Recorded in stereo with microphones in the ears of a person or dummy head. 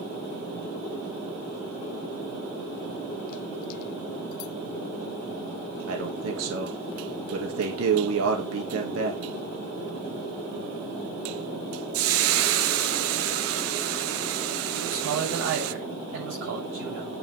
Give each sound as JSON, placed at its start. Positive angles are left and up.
{"t": 5.9, "sound": "a man speaking", "side_deg": -75, "distance_m": 1.8}
{"t": 11.9, "sound": "frying", "side_deg": -70, "distance_m": 0.8}
{"t": 14.7, "sound": "a man speaking", "side_deg": -75, "distance_m": 7.5}